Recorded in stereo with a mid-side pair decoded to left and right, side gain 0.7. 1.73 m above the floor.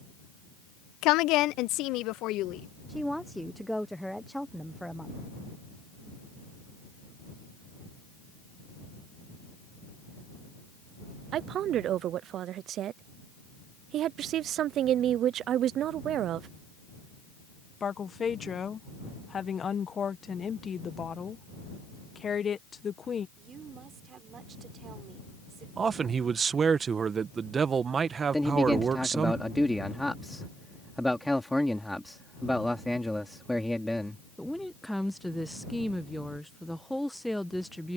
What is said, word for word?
Come again and see me before you leave. She wants you to go to her at Cheltenham for a month. I pondered over what Father had said. He had perceived something in me which I was not aware of. Barkilphedro, having uncorked and emptied the bottle, carried it to the queen. You must have much to tell me. Often he would swear to her that the devil might have then power to work some... Then he began to talk about a duty on hops, about Californian hops, about Los Angeles, where he had been. But when it comes to this scheme of yours for the wholesale distribution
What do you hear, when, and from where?
1.0 s a woman speaking: 60° left
2.9 s a woman speaking: straight ahead
11.3 s a woman speaking: 45° right
17.8 s a woman speaking: 30° left
23.4 s a woman speaking: 35° right
25.8 s a man speaking: 30° right
28.3 s a man speaking: 5° left
34.4 s a woman speaking: straight ahead